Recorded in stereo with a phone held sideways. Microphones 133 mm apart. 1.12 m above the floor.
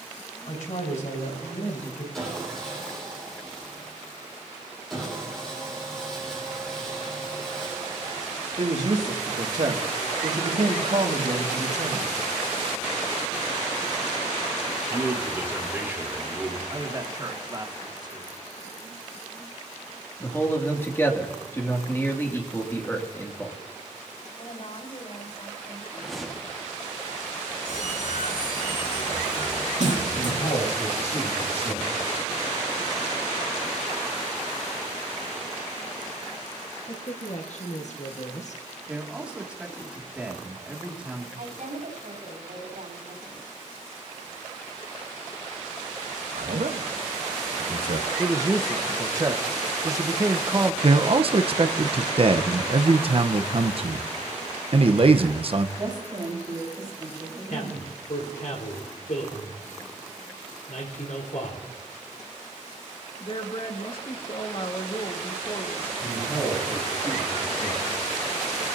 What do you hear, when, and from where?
0.5 s a woman speaking: 75° left (ahead or behind), 5 m
2.1 s sawing: 5° left (ahead or behind), 9.5 m
8.6 s a man speaking: 60° right (ahead or behind), 2.0 m
14.9 s a man speaking: 15° right (ahead or behind), 3.5 m
16.7 s a man speaking: 35° right (ahead or behind), 1.9 m
20.2 s a man speaking: 20° left (ahead or behind), 2 m
24.4 s a woman speaking: 55° left (ahead or behind), 5 m
25.9 s a whoosh: centre (ahead or behind), 1.6 m
27.6 s a squeak: 65° right (ahead or behind), 3.5 m
30.1 s a man speaking: 55° left (ahead or behind), 9 m
36.9 s a woman speaking: 60° left (ahead or behind), 1.5 m
38.9 s a man speaking: 10° right (ahead or behind), 2 m
41.4 s a woman speaking: 80° right, 5.5 m
46.4 s a man speaking: 75° right (ahead or behind), 1.1 m
48.2 s a man speaking: 25° right (ahead or behind), 1.0 m
50.8 s a man speaking: 45° right (ahead or behind), 0.8 m
55.8 s a woman speaking: 25° right (ahead or behind), 7.5 m
57.5 s a man speaking: 70° left (ahead or behind), 4 m
63.2 s a woman speaking: 45° left (ahead or behind), 1.6 m
66.0 s a man speaking: centre (ahead or behind), 9 m